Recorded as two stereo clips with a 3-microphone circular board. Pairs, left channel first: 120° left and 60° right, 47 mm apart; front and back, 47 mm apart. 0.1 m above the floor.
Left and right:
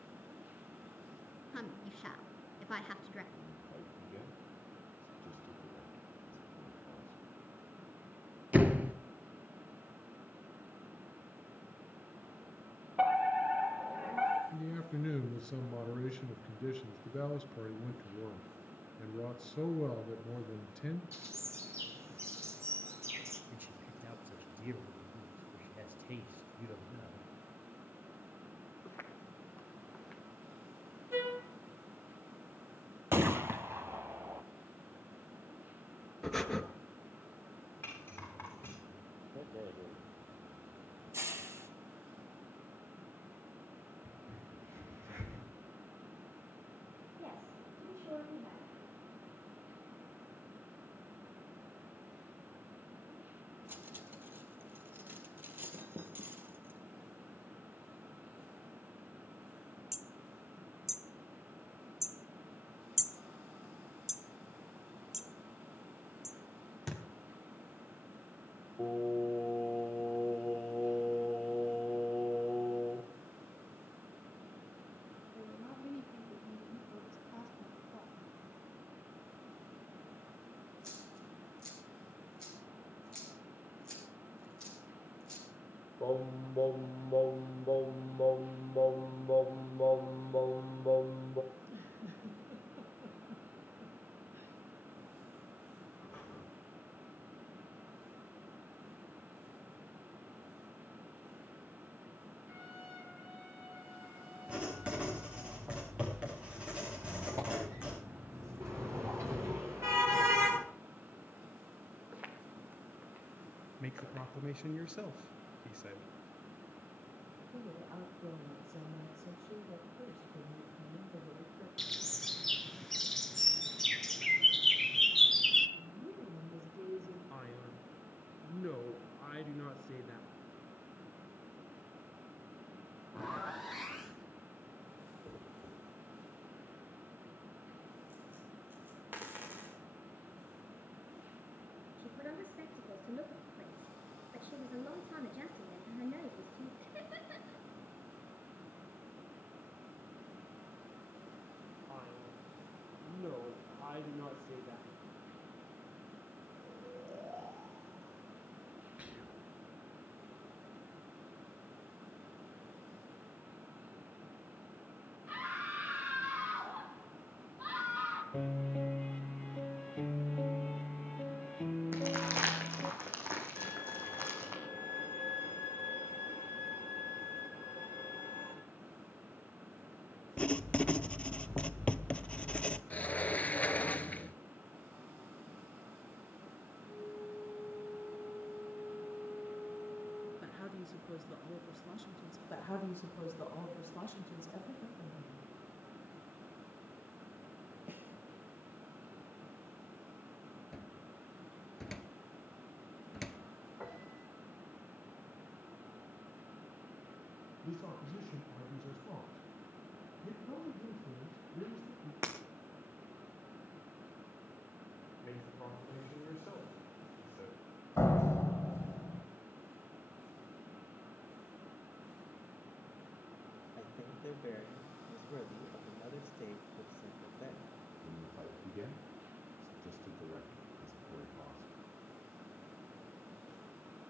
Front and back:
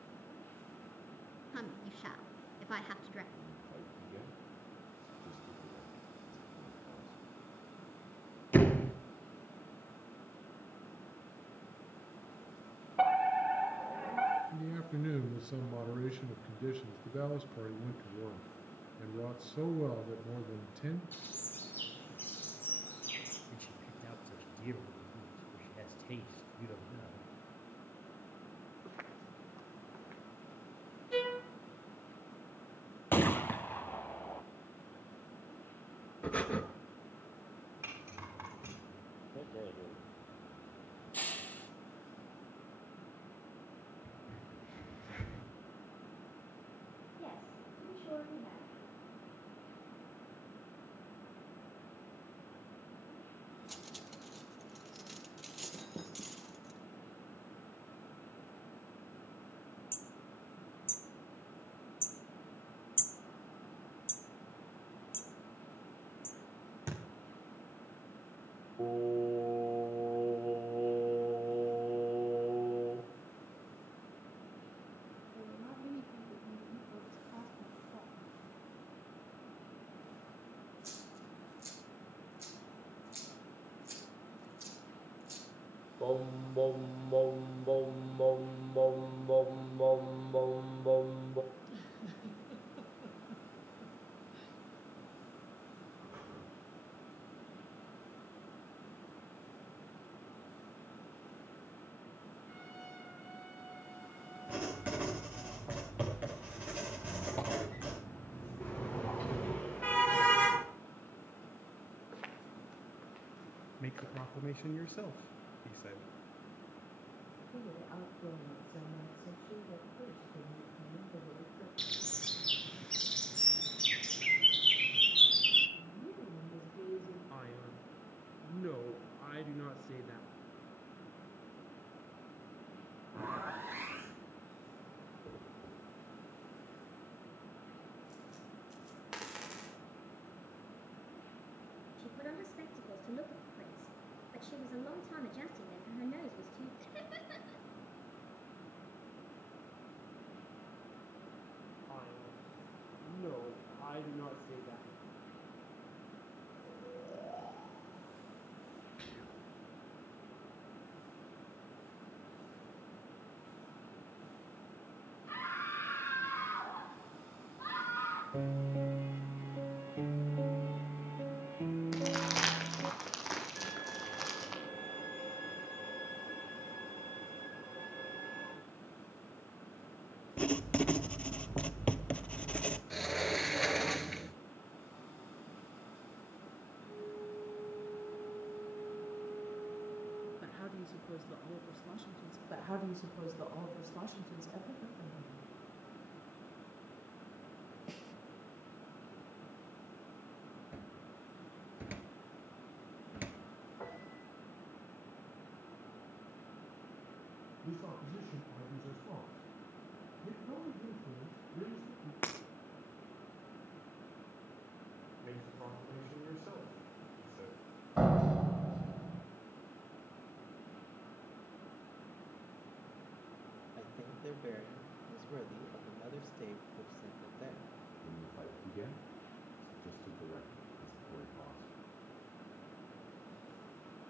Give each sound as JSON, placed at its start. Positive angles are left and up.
{"t": 1.5, "sound": "a woman speaking", "azimuth_deg": 65, "distance_m": 1.2}
{"t": 3.3, "sound": "a man speaking", "azimuth_deg": 175, "distance_m": 3.0}
{"t": 8.5, "sound": "a door slam", "azimuth_deg": -20, "distance_m": 1.3}
{"t": 13.0, "sound": "a fire alarm", "azimuth_deg": -120, "distance_m": 4.0}
{"t": 14.5, "sound": "a man speaking", "azimuth_deg": 165, "distance_m": 1.6}
{"t": 21.1, "sound": "a bird", "azimuth_deg": -40, "distance_m": 1.9}
{"t": 23.5, "sound": "a man speaking", "azimuth_deg": -40, "distance_m": 1.9}
{"t": 28.9, "sound": "footsteps", "azimuth_deg": 155, "distance_m": 2.5}
{"t": 31.1, "sound": "a trumpet", "azimuth_deg": -80, "distance_m": 3.0}
{"t": 33.1, "sound": "a gunshot", "azimuth_deg": -35, "distance_m": 0.8}
{"t": 36.2, "sound": "breathing", "azimuth_deg": 40, "distance_m": 1.5}
{"t": 37.8, "sound": "a rattle", "azimuth_deg": 165, "distance_m": 8.0}
{"t": 39.4, "sound": "a rattle", "azimuth_deg": -50, "distance_m": 1.2}
{"t": 44.0, "sound": "a crack", "azimuth_deg": -80, "distance_m": 6.0}
{"t": 47.2, "sound": "a woman speaking", "azimuth_deg": -50, "distance_m": 3.5}
{"t": 53.7, "sound": "cutlery clinking", "azimuth_deg": -95, "distance_m": 1.9}
{"t": 59.9, "sound": "hammering", "azimuth_deg": 25, "distance_m": 0.6}
{"t": 66.9, "sound": "a thud", "azimuth_deg": -155, "distance_m": 3.5}
{"t": 68.8, "sound": "singing", "azimuth_deg": -155, "distance_m": 3.0}
{"t": 75.3, "sound": "a woman speaking", "azimuth_deg": -165, "distance_m": 3.0}
{"t": 80.8, "sound": "a dropped coin", "azimuth_deg": -165, "distance_m": 4.0}
{"t": 86.0, "sound": "singing", "azimuth_deg": 110, "distance_m": 1.8}
{"t": 91.5, "sound": "a giggle", "azimuth_deg": -90, "distance_m": 2.5}
{"t": 96.0, "sound": "breathing", "azimuth_deg": -170, "distance_m": 5.0}
{"t": 102.5, "sound": "a trumpet", "azimuth_deg": -85, "distance_m": 7.0}
{"t": 104.5, "sound": "writing", "azimuth_deg": -125, "distance_m": 9.0}
{"t": 106.9, "sound": "a squeak", "azimuth_deg": -55, "distance_m": 7.5}
{"t": 108.6, "sound": "a car horn", "azimuth_deg": -55, "distance_m": 8.0}
{"t": 112.1, "sound": "footsteps", "azimuth_deg": -120, "distance_m": 2.5}
{"t": 113.8, "sound": "a man speaking", "azimuth_deg": -5, "distance_m": 1.3}
{"t": 117.5, "sound": "a woman speaking", "azimuth_deg": -55, "distance_m": 7.5}
{"t": 121.8, "sound": "a bird", "azimuth_deg": 50, "distance_m": 0.9}
{"t": 125.8, "sound": "a woman speaking", "azimuth_deg": -60, "distance_m": 6.0}
{"t": 127.3, "sound": "a man speaking", "azimuth_deg": 75, "distance_m": 1.2}
{"t": 133.1, "sound": "a zipper", "azimuth_deg": -145, "distance_m": 3.0}
{"t": 135.2, "sound": "a dropped coin", "azimuth_deg": -105, "distance_m": 5.0}
{"t": 142.0, "sound": "a man speaking", "azimuth_deg": -65, "distance_m": 1.6}
{"t": 146.8, "sound": "laughter", "azimuth_deg": -70, "distance_m": 2.0}
{"t": 151.9, "sound": "a man speaking", "azimuth_deg": -30, "distance_m": 3.0}
{"t": 156.5, "sound": "snoring", "azimuth_deg": -30, "distance_m": 7.5}
{"t": 159.0, "sound": "whispering", "azimuth_deg": -40, "distance_m": 1.3}
{"t": 165.3, "sound": "a scream", "azimuth_deg": -15, "distance_m": 2.5}
{"t": 168.3, "sound": "a piano", "azimuth_deg": -175, "distance_m": 0.8}
{"t": 171.9, "sound": "crumpling", "azimuth_deg": -95, "distance_m": 3.5}
{"t": 173.6, "sound": "a violin", "azimuth_deg": -115, "distance_m": 8.0}
{"t": 180.4, "sound": "writing", "azimuth_deg": 60, "distance_m": 0.6}
{"t": 182.9, "sound": "a sliding door", "azimuth_deg": 85, "distance_m": 0.8}
{"t": 186.9, "sound": "a flute", "azimuth_deg": -160, "distance_m": 9.0}
{"t": 190.4, "sound": "a woman speaking", "azimuth_deg": -160, "distance_m": 1.1}
{"t": 192.5, "sound": "a woman speaking", "azimuth_deg": 170, "distance_m": 3.5}
{"t": 197.9, "sound": "a snare drum", "azimuth_deg": -95, "distance_m": 1.1}
{"t": 200.7, "sound": "a cupboard door", "azimuth_deg": -160, "distance_m": 1.2}
{"t": 203.8, "sound": "a piano", "azimuth_deg": 0, "distance_m": 3.5}
{"t": 207.6, "sound": "a man speaking", "azimuth_deg": -165, "distance_m": 5.0}
{"t": 212.2, "sound": "breaking glass", "azimuth_deg": -40, "distance_m": 2.5}
{"t": 215.2, "sound": "a man speaking", "azimuth_deg": 165, "distance_m": 7.5}
{"t": 218.0, "sound": "a door slam", "azimuth_deg": 115, "distance_m": 2.0}
{"t": 223.8, "sound": "a man speaking", "azimuth_deg": 145, "distance_m": 2.0}
{"t": 228.0, "sound": "a man speaking", "azimuth_deg": -40, "distance_m": 3.5}